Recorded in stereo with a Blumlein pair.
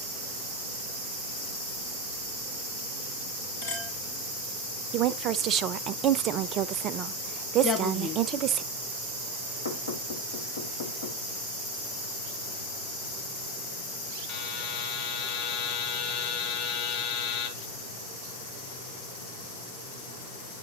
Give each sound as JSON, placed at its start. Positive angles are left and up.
{"t": 3.6, "sound": "a clink", "azimuth_deg": 70, "distance_m": 5.5}
{"t": 4.9, "sound": "a woman speaking", "azimuth_deg": -30, "distance_m": 0.6}
{"t": 7.6, "sound": "a woman speaking", "azimuth_deg": 20, "distance_m": 1.5}
{"t": 9.7, "sound": "knocking", "azimuth_deg": 65, "distance_m": 1.4}
{"t": 14.3, "sound": "a buzzer", "azimuth_deg": 45, "distance_m": 3.5}